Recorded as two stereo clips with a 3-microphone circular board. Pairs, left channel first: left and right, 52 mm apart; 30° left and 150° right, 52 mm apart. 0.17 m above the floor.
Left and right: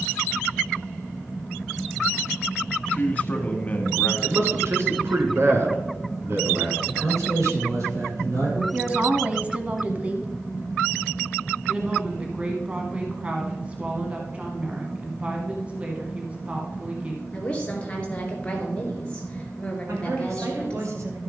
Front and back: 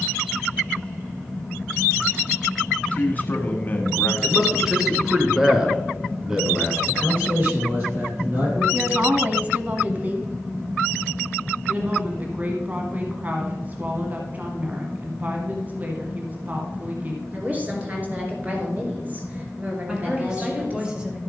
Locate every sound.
2.8 s a man speaking: 55° left, 1.4 m
4.2 s a man speaking: 70° right, 2.0 m
6.9 s a man speaking: 105° right, 5.5 m
8.7 s a woman speaking: 125° right, 1.1 m
11.7 s a woman speaking: 135° right, 1.1 m
17.3 s a woman speaking: 155° left, 3 m
19.9 s a woman speaking: 75° right, 3 m